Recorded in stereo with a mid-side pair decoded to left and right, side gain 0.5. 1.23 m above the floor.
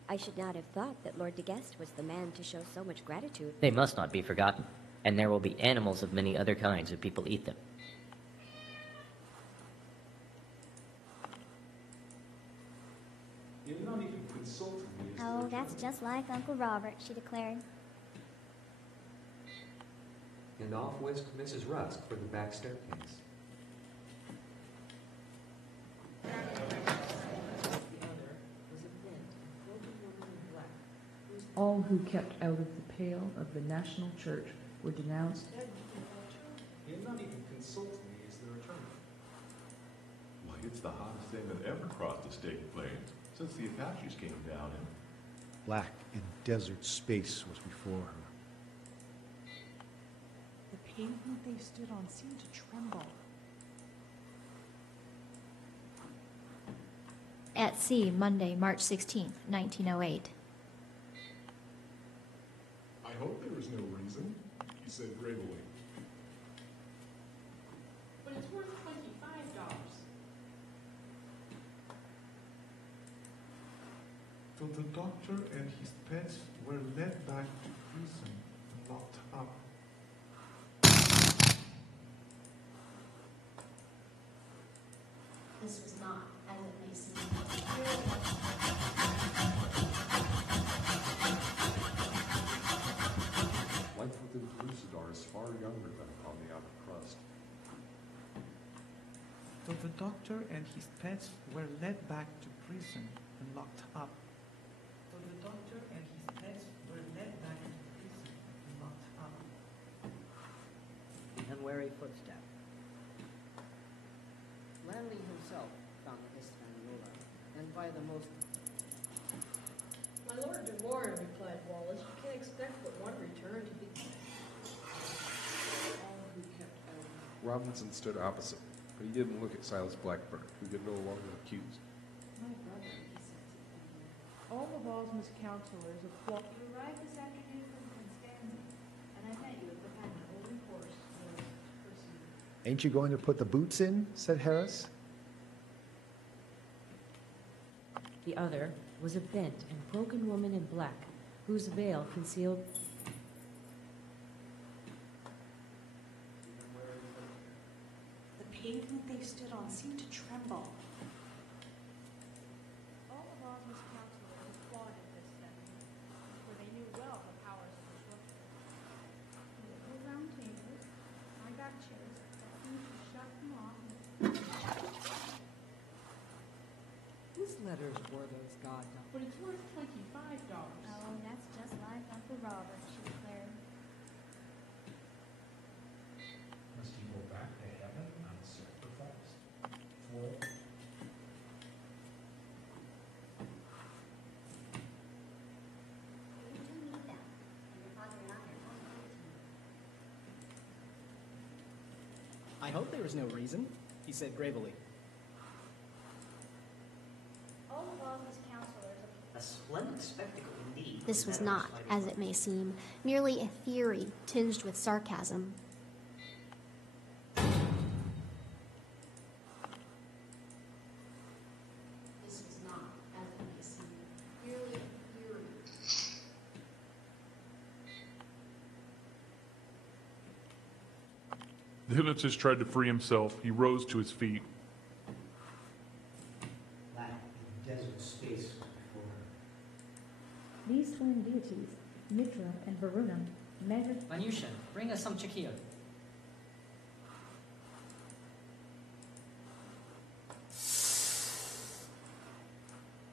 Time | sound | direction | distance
0.1 | a woman speaking | 30° right | 0.5 m
3.6 | a man speaking | 30° right | 0.6 m
8.3 | a cat meowing | 70° right | 7.5 m
13.7 | a man speaking | 40° right | 4 m
15.2 | a woman speaking | 45° left | 0.6 m
20.6 | a man speaking | 30° right | 3 m
26.2 | a hiss | 45° right | 0.8 m
27.9 | a woman speaking | 60° left | 4 m
31.6 | a woman speaking | 20° right | 1.1 m
35.5 | a woman speaking | 25° left | 4.5 m
36.9 | a man speaking | 35° right | 5 m
40.4 | a man speaking | 25° left | 3 m
45.7 | a man speaking | 25° right | 0.6 m
50.7 | a woman speaking | 50° right | 0.9 m
57.5 | a woman speaking | 30° left | 0.6 m
63.0 | a man speaking | 30° left | 3.5 m
68.2 | a woman speaking | 65° right | 5 m
74.6 | a man speaking | 35° left | 3.5 m
80.8 | a drill | 15° left | 0.6 m
85.6 | a woman speaking | 35° right | 6 m
87.2 | sawing | 30° left | 6 m
94.0 | a man speaking | 25° left | 3 m
99.7 | a man speaking | straight ahead | 1.3 m
105.1 | a man speaking | 40° right | 5.5 m
111.3 | a man speaking | 30° left | 1.0 m
114.8 | a man speaking | 60° left | 1.6 m
118.4 | ticking | 10° right | 0.6 m
120.2 | a woman speaking | 5° right | 5 m
124.0 | a toilet flushing | 65° right | 8 m
126.0 | a woman speaking | 35° right | 3.5 m
127.4 | a man speaking | 40° left | 1.2 m
132.4 | a woman speaking | 35° left | 2.5 m
134.5 | a woman speaking | 55° right | 1.1 m
136.5 | a woman speaking | 50° left | 4.5 m
140.1 | a woman speaking | 45° right | 4.5 m
142.7 | a man speaking | 45° right | 0.6 m
148.3 | a woman speaking | 45° right | 1.2 m
152.7 | keys jangling | 45° left | 2.5 m
156.4 | a man speaking | 60° right | 6.5 m
158.4 | a woman speaking | 40° right | 2.5 m
163.1 | a woman speaking | 70° right | 1.4 m
169.6 | a woman speaking | 50° left | 3 m
174.2 | a toilet flushing | 70° right | 0.6 m
177.4 | a woman speaking | 60° left | 1.0 m
179.1 | a woman speaking | 35° right | 2 m
180.8 | a woman speaking | straight ahead | 1.7 m
186.7 | a man speaking | 45° right | 6.5 m
190.4 | cutlery clinking | 10° left | 1.1 m
196.4 | a woman speaking | 5° left | 6.5 m
202.6 | a man speaking | 55° left | 1.1 m
207.7 | a woman speaking | 35° right | 6 m
209.3 | a man speaking | 55° left | 4 m
211.1 | a woman speaking | 5° left | 0.5 m
217.4 | a door slam | 30° left | 3.5 m
222.2 | a woman speaking | 55° right | 7 m
225.7 | chewing | 10° right | 4 m
231.9 | a man speaking | 35° right | 0.5 m
236.9 | a man speaking | 65° right | 8 m
240.7 | a woman speaking | 65° left | 1.0 m
244.1 | a man speaking | straight ahead | 3 m
250.5 | a whoosh | 20° left | 3.5 m